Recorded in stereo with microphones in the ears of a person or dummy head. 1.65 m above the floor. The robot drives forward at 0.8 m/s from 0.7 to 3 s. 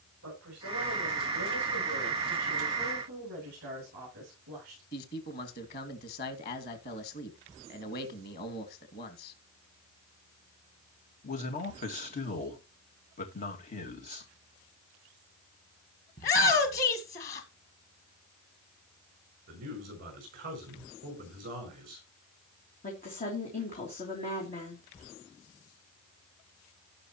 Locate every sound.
0.2 s a woman speaking: 55° right (ahead or behind), 8 m; by 4.8 s 50° right (ahead or behind), 9 m
4.9 s a man speaking: 55° left (ahead or behind), 2 m
11.2 s a man speaking: 35° left (ahead or behind), 2.5 m
16.2 s a shout: 50° left (ahead or behind), 1.4 m
19.5 s a man speaking: 45° right (ahead or behind), 7 m
22.8 s a woman speaking: 35° left (ahead or behind), 3 m